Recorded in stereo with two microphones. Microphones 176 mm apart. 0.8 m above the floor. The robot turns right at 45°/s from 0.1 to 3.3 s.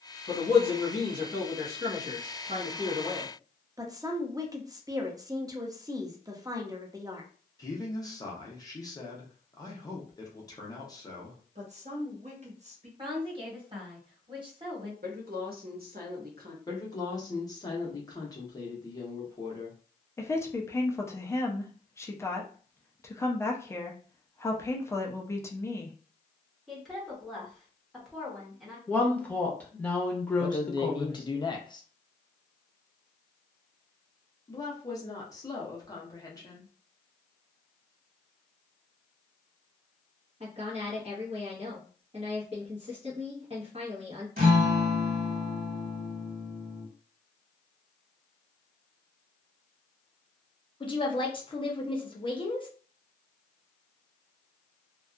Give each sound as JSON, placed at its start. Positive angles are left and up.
{"t": 0.3, "sound": "a man speaking", "azimuth_deg": 130, "distance_m": 1.2}
{"t": 3.8, "sound": "a woman speaking", "side_deg": -20, "distance_m": 0.6}
{"t": 7.6, "sound": "a man speaking", "side_deg": 25, "distance_m": 0.8}
{"t": 11.6, "sound": "a woman speaking", "side_deg": -45, "distance_m": 1.2}
{"t": 13.0, "sound": "a woman speaking", "side_deg": -30, "distance_m": 1.2}
{"t": 15.0, "sound": "a woman speaking", "side_deg": -65, "distance_m": 1.0}
{"t": 16.7, "sound": "a woman speaking", "side_deg": 25, "distance_m": 0.9}
{"t": 20.2, "sound": "a woman speaking", "side_deg": 15, "distance_m": 0.5}
{"t": 26.7, "sound": "a woman speaking", "side_deg": 0, "distance_m": 1.0}
{"t": 28.9, "sound": "a woman speaking", "side_deg": 10, "distance_m": 0.7}
{"t": 30.4, "sound": "a man speaking", "side_deg": 25, "distance_m": 0.5}
{"t": 34.5, "sound": "a woman speaking", "side_deg": 20, "distance_m": 0.8}
{"t": 40.4, "sound": "a woman speaking", "side_deg": -35, "distance_m": 0.8}
{"t": 44.4, "sound": "a guitar", "side_deg": -60, "distance_m": 1.6}
{"t": 50.8, "sound": "a woman speaking", "side_deg": 30, "distance_m": 0.8}